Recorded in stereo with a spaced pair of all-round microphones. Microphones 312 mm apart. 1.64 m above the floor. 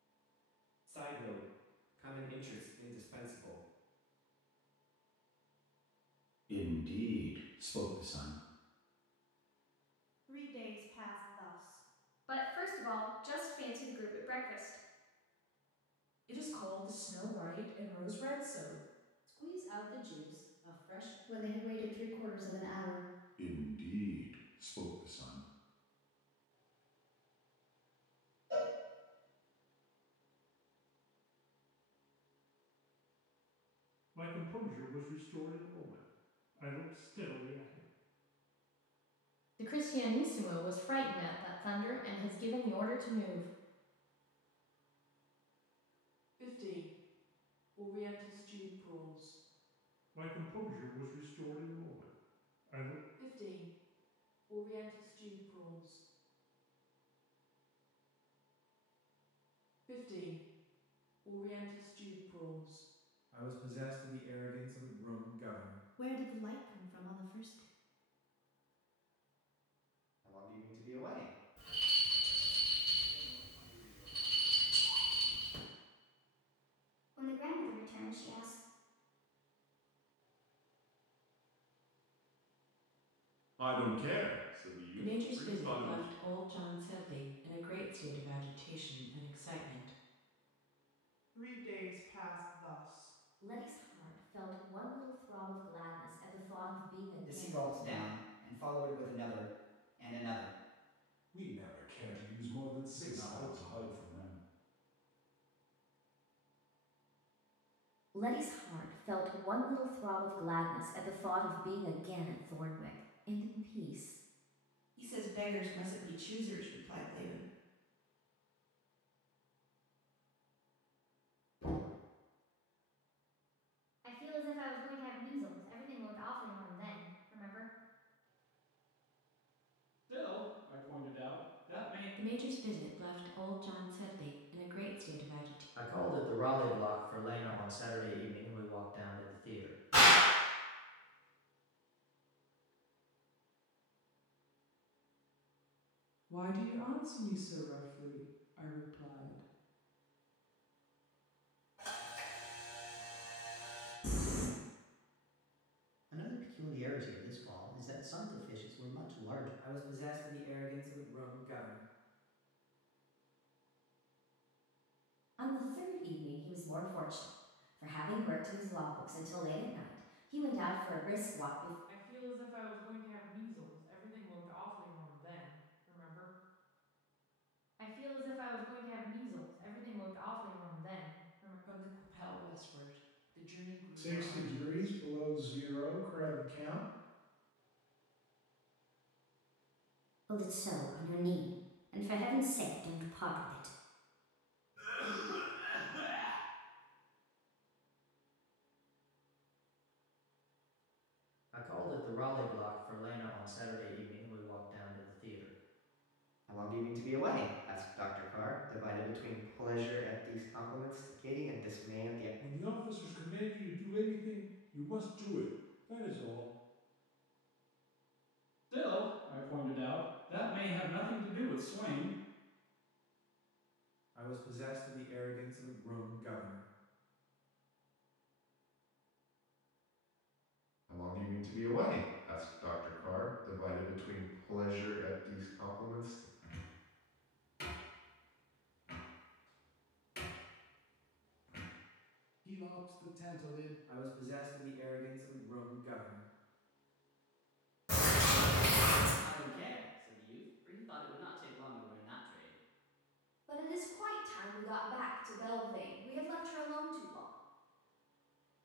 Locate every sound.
0.9 s a man speaking: 20° right (ahead or behind), 1.2 m; by 3.6 s 60° right (ahead or behind), 0.8 m
6.5 s a man speaking: 30° left (ahead or behind), 1.0 m
10.3 s a woman speaking: 10° left (ahead or behind), 0.6 m
12.3 s a woman speaking: 50° left (ahead or behind), 0.6 m
16.3 s a woman speaking: 75° right (ahead or behind), 1.1 m
19.3 s a woman speaking: 80° right, 1.1 m
21.3 s a woman speaking: 30° left (ahead or behind), 0.8 m
23.4 s a man speaking: 25° left (ahead or behind), 0.6 m
28.5 s a cowbell: 35° right (ahead or behind), 0.9 m
34.1 s a man speaking: 70° right (ahead or behind), 1.4 m
39.6 s a woman speaking: 25° left (ahead or behind), 0.5 m
46.4 s a woman speaking: 60° right (ahead or behind), 1.3 m
50.1 s a man speaking: 35° right (ahead or behind), 0.7 m
53.2 s a woman speaking: 10° left (ahead or behind), 1.4 m
59.9 s a woman speaking: 10° left (ahead or behind), 0.5 m
63.3 s a man speaking: 25° right (ahead or behind), 0.6 m
66.0 s a woman speaking: 50° left (ahead or behind), 0.5 m
70.2 s a man speaking: 5° left (ahead or behind), 0.9 m
71.6 s a rattle: centre (ahead or behind), 1.5 m
77.2 s a woman speaking: 65° right (ahead or behind), 1.4 m
83.6 s a man speaking: 45° right (ahead or behind), 0.5 m
85.0 s a woman speaking: 75° right (ahead or behind), 0.8 m
91.3 s a woman speaking: 60° left (ahead or behind), 0.7 m
93.4 s a woman speaking: 55° right (ahead or behind), 1.2 m
97.2 s a man speaking: 75° right (ahead or behind), 1.0 m
101.3 s a man speaking: 10° left (ahead or behind), 1.3 m
102.9 s a man speaking: 5° left (ahead or behind), 1.3 m
108.1 s a woman speaking: 5° right (ahead or behind), 0.6 m
115.0 s a woman speaking: 65° right (ahead or behind), 0.8 m
121.6 s knocking: 55° left (ahead or behind), 0.8 m
124.0 s a woman speaking: 10° right (ahead or behind), 0.9 m
130.1 s a man speaking: 55° right (ahead or behind), 1.1 m
132.2 s a woman speaking: 60° right (ahead or behind), 0.6 m
135.8 s a man speaking: 45° left (ahead or behind), 0.7 m
139.9 s a gunshot: 50° left (ahead or behind), 1.0 m
146.3 s a woman speaking: 75° left (ahead or behind), 0.6 m
151.8 s a camera shutter: 10° right (ahead or behind), 1.2 m
154.0 s crumpling: 45° left (ahead or behind), 0.6 m
156.1 s a man speaking: 65° right (ahead or behind), 0.7 m
159.6 s a man speaking: 75° right (ahead or behind), 1.0 m
165.4 s a woman speaking: 70° right (ahead or behind), 0.7 m
171.9 s a woman speaking: 15° right (ahead or behind), 0.8 m
177.8 s a woman speaking: 10° right (ahead or behind), 0.9 m
181.7 s a woman speaking: 65° right (ahead or behind), 0.8 m
184.0 s a man speaking: centre (ahead or behind), 0.8 m
190.3 s a woman speaking: 55° right (ahead or behind), 0.5 m
194.8 s a cough: 25° right (ahead or behind), 0.6 m
201.5 s a man speaking: 35° left (ahead or behind), 0.7 m
206.5 s a man speaking: 65° right (ahead or behind), 0.6 m
212.4 s a man speaking: 20° left (ahead or behind), 1.1 m
218.7 s a man speaking: 55° left (ahead or behind), 1.0 m
224.2 s a man speaking: centre (ahead or behind), 1.4 m
230.9 s a man speaking: 70° left (ahead or behind), 0.9 m
236.4 s a cupboard door: 30° left (ahead or behind), 0.5 m
242.4 s a man speaking: 30° left (ahead or behind), 0.5 m
243.9 s a man speaking: 55° right (ahead or behind), 0.9 m
247.9 s a bird: 10° left (ahead or behind), 1.1 m
249.2 s a man speaking: centre (ahead or behind), 1.2 m
253.5 s a woman speaking: 10° right (ahead or behind), 1.2 m